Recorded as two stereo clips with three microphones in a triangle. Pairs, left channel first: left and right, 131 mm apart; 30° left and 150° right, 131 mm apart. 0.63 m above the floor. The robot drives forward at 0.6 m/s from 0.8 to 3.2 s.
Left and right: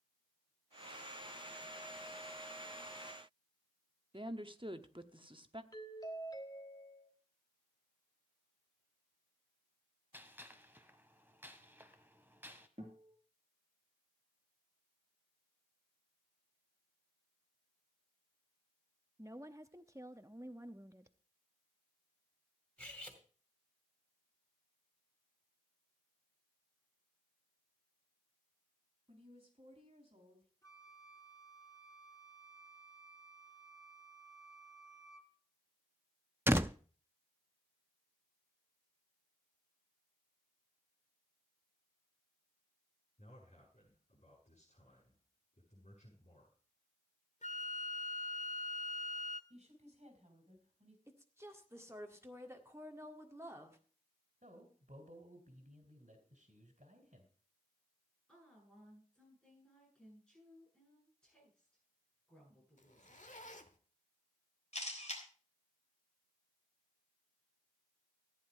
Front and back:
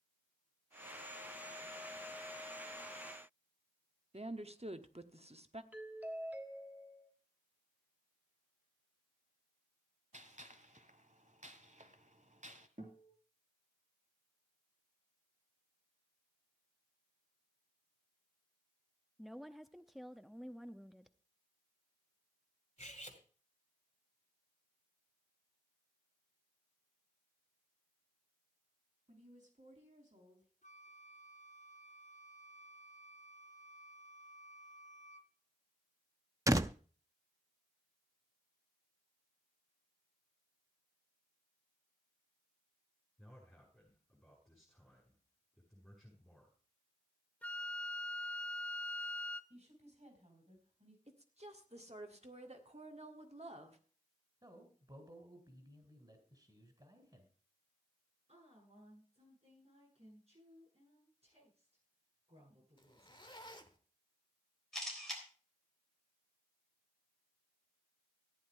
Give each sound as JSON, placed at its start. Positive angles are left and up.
{"t": 4.1, "sound": "a woman speaking", "azimuth_deg": -130, "distance_m": 1.0}
{"t": 5.7, "sound": "a doorbell", "azimuth_deg": 140, "distance_m": 1.4}
{"t": 10.1, "sound": "a gunshot", "azimuth_deg": -165, "distance_m": 1.1}
{"t": 12.8, "sound": "a guitar", "azimuth_deg": -130, "distance_m": 3.5}
{"t": 19.2, "sound": "a woman speaking", "azimuth_deg": -60, "distance_m": 0.6}
{"t": 22.8, "sound": "cutlery clinking", "azimuth_deg": 10, "distance_m": 2.0}
{"t": 29.1, "sound": "a woman speaking", "azimuth_deg": -135, "distance_m": 4.5}
{"t": 30.6, "sound": "a flute", "azimuth_deg": 25, "distance_m": 2.5}
{"t": 36.5, "sound": "a door slam", "azimuth_deg": -140, "distance_m": 0.5}
{"t": 43.2, "sound": "a man speaking", "azimuth_deg": 115, "distance_m": 7.0}
{"t": 47.4, "sound": "a flute", "azimuth_deg": 105, "distance_m": 1.2}
{"t": 49.5, "sound": "a woman speaking", "azimuth_deg": -125, "distance_m": 5.0}
{"t": 51.1, "sound": "a woman speaking", "azimuth_deg": -155, "distance_m": 1.8}
{"t": 54.4, "sound": "a man speaking", "azimuth_deg": -100, "distance_m": 2.5}
{"t": 58.3, "sound": "a woman speaking", "azimuth_deg": 175, "distance_m": 9.5}
{"t": 62.8, "sound": "a zipper", "azimuth_deg": 80, "distance_m": 1.2}
{"t": 64.7, "sound": "a camera shutter", "azimuth_deg": 115, "distance_m": 3.5}